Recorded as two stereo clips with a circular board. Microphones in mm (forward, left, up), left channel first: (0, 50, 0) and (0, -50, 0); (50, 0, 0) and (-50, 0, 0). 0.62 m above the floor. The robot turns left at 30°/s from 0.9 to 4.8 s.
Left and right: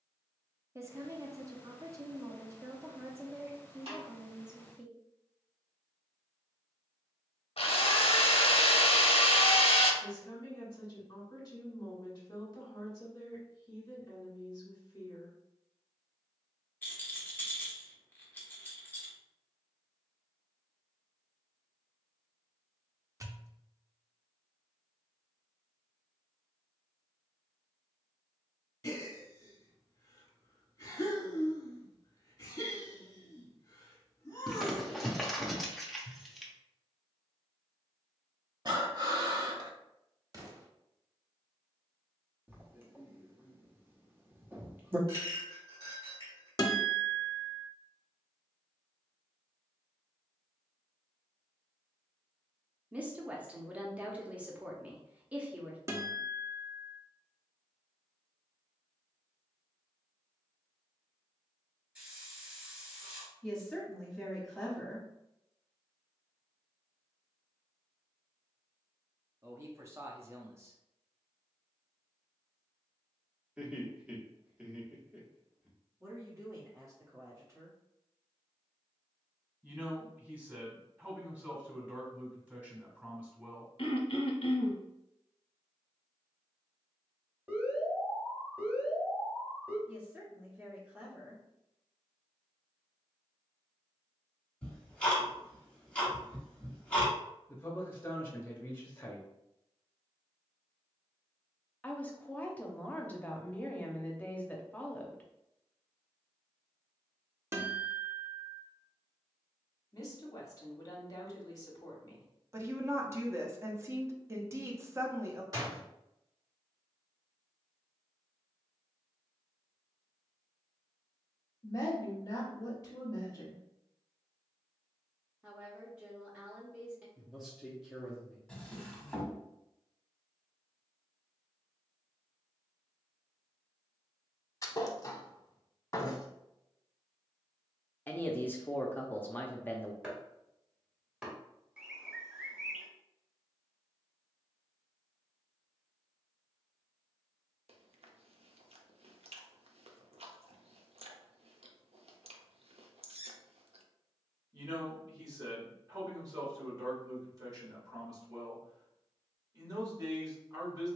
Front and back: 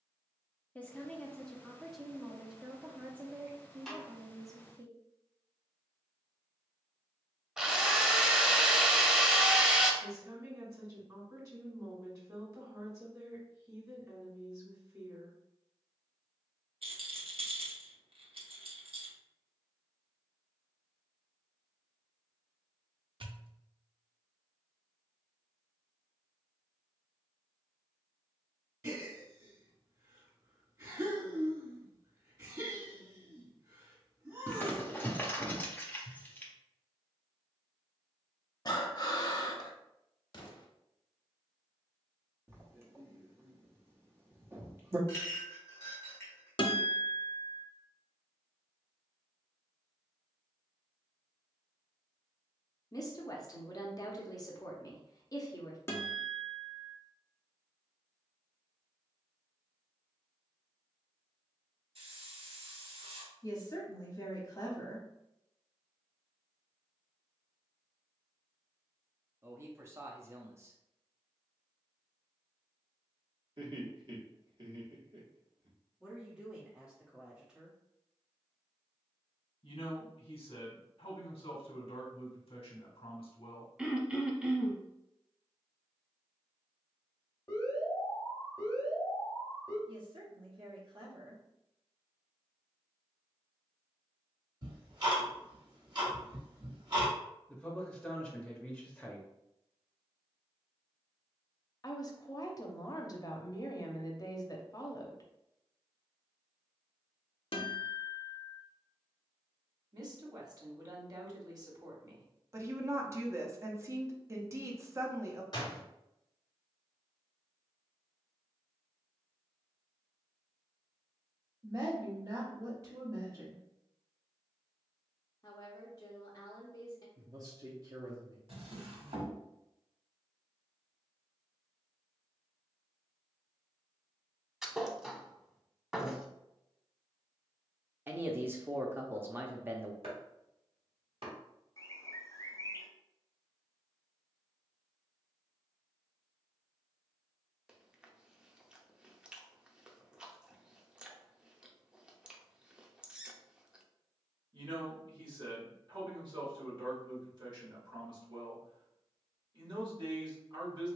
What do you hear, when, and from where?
0.8 s a woman speaking: 60° right, 0.6 m; by 4.9 s 175° right, 0.6 m
3.9 s a snare drum: 85° right, 1.6 m; by 4.1 s 90° right, 1.6 m
7.6 s a drill: 100° left, 0.6 m
10.0 s a woman speaking: 135° left, 1.4 m
16.8 s a rattle: 160° left, 0.7 m
23.2 s a pop: 150° right, 0.5 m
28.8 s a gasp: 135° left, 1.6 m
34.5 s crumpling: straight ahead, 0.7 m
38.6 s breathing: 50° right, 0.7 m
40.3 s an explosion: 40° right, 0.9 m
42.5 s writing: 140° right, 0.8 m
45.1 s a clink: 65° right, 1.5 m
46.6 s a guitar: 35° left, 0.5 m
52.9 s a woman speaking: 20° right, 0.7 m
55.9 s a guitar: 50° right, 0.6 m
62.0 s a hiss: 165° right, 1.6 m
63.4 s a woman speaking: straight ahead, 1.3 m
69.4 s a man speaking: 135° right, 0.6 m
73.6 s laughter: 165° right, 1.3 m
76.0 s a woman speaking: 105° right, 1.2 m
79.6 s a man speaking: 15° right, 1.5 m
83.8 s throat clearing: 105° left, 0.7 m
87.5 s an alarm: 15° right, 1.7 m
89.9 s a woman speaking: 160° right, 1.3 m
94.6 s ticking: 165° left, 1.6 m
97.5 s a man speaking: 65° left, 0.7 m
101.8 s a woman speaking: 25° left, 0.7 m
107.5 s a guitar: 25° right, 0.6 m
109.9 s a woman speaking: 135° left, 1.1 m
112.5 s a woman speaking: 135° right, 0.7 m
115.5 s a door slam: 40° right, 1.4 m
121.6 s a woman speaking: 130° left, 1.1 m
125.4 s a woman speaking: 20° right, 0.7 m
127.2 s a man speaking: 175° right, 0.7 m
128.5 s a drawer: 170° left, 1.2 m
134.6 s a thud: 100° left, 0.5 m
138.1 s a man speaking: 135° left, 0.6 m
140.0 s chopping: 170° right, 1.6 m
141.8 s a bird: 15° right, 0.6 m
147.7 s chewing: 100° right, 0.5 m
154.5 s a man speaking: 140° right, 1.7 m